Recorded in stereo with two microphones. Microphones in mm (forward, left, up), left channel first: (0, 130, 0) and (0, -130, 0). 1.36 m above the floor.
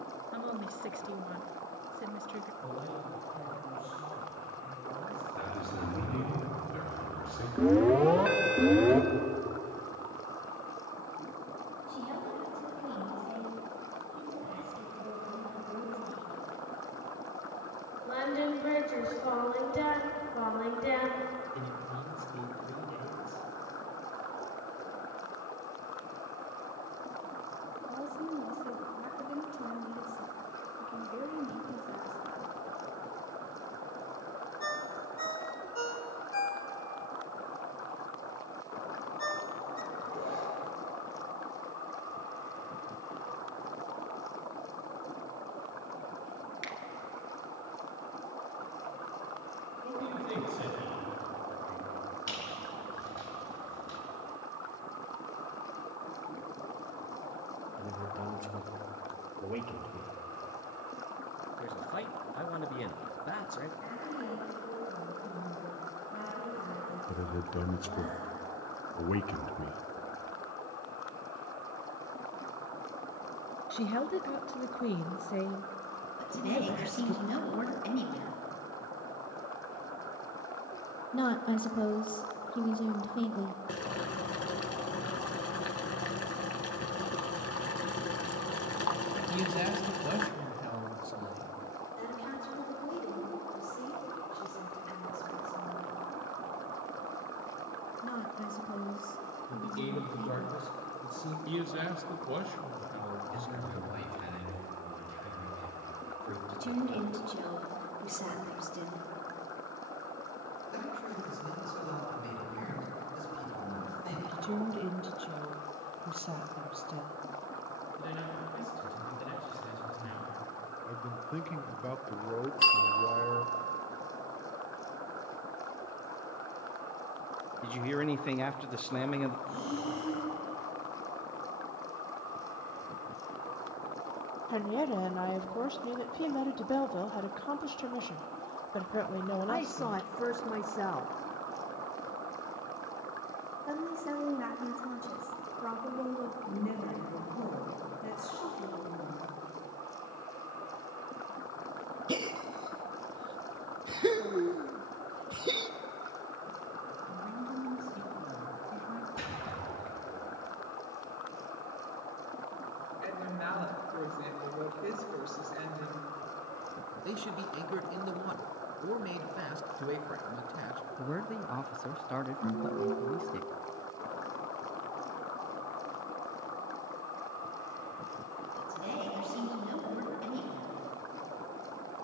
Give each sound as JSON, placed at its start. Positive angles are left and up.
{"t": 0.3, "sound": "a woman speaking", "side_deg": -45, "distance_m": 0.9}
{"t": 2.6, "sound": "a man speaking", "side_deg": -5, "distance_m": 7.5}
{"t": 5.3, "sound": "a man speaking", "side_deg": 75, "distance_m": 4.0}
{"t": 7.6, "sound": "an alarm", "side_deg": -5, "distance_m": 1.7}
{"t": 11.9, "sound": "a woman speaking", "side_deg": -40, "distance_m": 8.5}
{"t": 18.1, "sound": "singing", "side_deg": 45, "distance_m": 3.5}
{"t": 21.5, "sound": "a man speaking", "side_deg": 75, "distance_m": 4.0}
{"t": 27.9, "sound": "a woman speaking", "side_deg": -25, "distance_m": 3.0}
{"t": 34.6, "sound": "a ringtone", "side_deg": 55, "distance_m": 1.5}
{"t": 39.9, "sound": "a zipper", "side_deg": 55, "distance_m": 5.5}
{"t": 46.6, "sound": "a finger snap", "side_deg": -45, "distance_m": 1.4}
{"t": 49.8, "sound": "a man speaking", "side_deg": -55, "distance_m": 7.5}
{"t": 52.3, "sound": "a squeak", "side_deg": 75, "distance_m": 4.5}
{"t": 57.8, "sound": "a man speaking", "side_deg": -30, "distance_m": 1.6}
{"t": 61.6, "sound": "a man speaking", "side_deg": 45, "distance_m": 1.0}
{"t": 63.8, "sound": "a woman speaking", "side_deg": 30, "distance_m": 8.5}
{"t": 67.1, "sound": "a man speaking", "side_deg": 65, "distance_m": 0.6}
{"t": 73.7, "sound": "a woman speaking", "side_deg": 40, "distance_m": 0.8}
{"t": 76.2, "sound": "a woman speaking", "side_deg": 70, "distance_m": 2.5}
{"t": 81.1, "sound": "a woman speaking", "side_deg": 20, "distance_m": 1.1}
{"t": 83.7, "sound": "boiling", "side_deg": 65, "distance_m": 0.7}
{"t": 89.3, "sound": "a man speaking", "side_deg": -35, "distance_m": 2.0}
{"t": 92.0, "sound": "a woman speaking", "side_deg": 70, "distance_m": 6.0}
{"t": 98.0, "sound": "a woman speaking", "side_deg": 30, "distance_m": 1.2}
{"t": 99.5, "sound": "a man speaking", "side_deg": 65, "distance_m": 1.4}
{"t": 101.5, "sound": "a man speaking", "side_deg": -50, "distance_m": 1.6}
{"t": 103.3, "sound": "a man speaking", "side_deg": -85, "distance_m": 4.0}
{"t": 106.5, "sound": "a woman speaking", "side_deg": -75, "distance_m": 2.5}
{"t": 110.7, "sound": "a man speaking", "side_deg": 80, "distance_m": 5.0}
{"t": 114.3, "sound": "a woman speaking", "side_deg": -20, "distance_m": 1.1}
{"t": 118.0, "sound": "a man speaking", "side_deg": 75, "distance_m": 5.5}
{"t": 120.9, "sound": "a man speaking", "side_deg": 0, "distance_m": 0.6}
{"t": 122.6, "sound": "a bell", "side_deg": 55, "distance_m": 1.4}
{"t": 127.6, "sound": "a man speaking", "side_deg": 5, "distance_m": 0.6}
{"t": 129.4, "sound": "breathing", "side_deg": 90, "distance_m": 8.0}
{"t": 134.5, "sound": "a woman speaking", "side_deg": 15, "distance_m": 0.7}
{"t": 139.5, "sound": "a woman speaking", "side_deg": 10, "distance_m": 0.6}
{"t": 143.7, "sound": "a woman speaking", "side_deg": -10, "distance_m": 2.0}
{"t": 146.5, "sound": "a woman speaking", "side_deg": 85, "distance_m": 2.5}
{"t": 152.1, "sound": "a gasp", "side_deg": -15, "distance_m": 0.5}
{"t": 157.1, "sound": "a woman speaking", "side_deg": -80, "distance_m": 2.5}
{"t": 159.2, "sound": "a splash", "side_deg": 75, "distance_m": 9.0}
{"t": 163.0, "sound": "a woman speaking", "side_deg": -70, "distance_m": 3.0}
{"t": 167.1, "sound": "a man speaking", "side_deg": -60, "distance_m": 1.0}
{"t": 171.0, "sound": "a man speaking", "side_deg": 5, "distance_m": 0.5}
{"t": 172.4, "sound": "an alarm", "side_deg": 50, "distance_m": 7.0}
{"t": 178.6, "sound": "a woman speaking", "side_deg": -75, "distance_m": 8.0}